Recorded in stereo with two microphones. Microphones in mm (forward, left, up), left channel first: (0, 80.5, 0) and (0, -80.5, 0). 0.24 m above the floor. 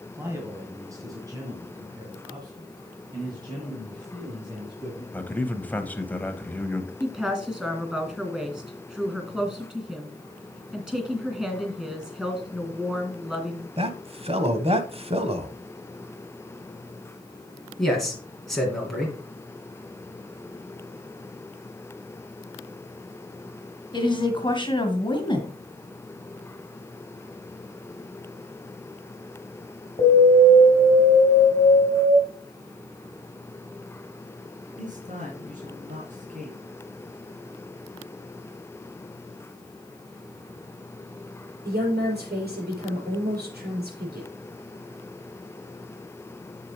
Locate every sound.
0.1 s a man speaking: 15° right (ahead or behind), 2 m; by 5.0 s 30° right (ahead or behind), 5 m
5.1 s a man speaking: 10° left (ahead or behind), 1.0 m
7.0 s a woman speaking: 5° right (ahead or behind), 2.5 m
13.8 s a man speaking: 40° right (ahead or behind), 1.3 m
17.8 s a man speaking: centre (ahead or behind), 2.5 m
23.9 s a woman speaking: 30° left (ahead or behind), 1.7 m
30.0 s an alarm: 50° left (ahead or behind), 2.0 m
34.8 s a man speaking: 50° right (ahead or behind), 3.5 m
41.6 s a woman speaking: 80° right, 6 m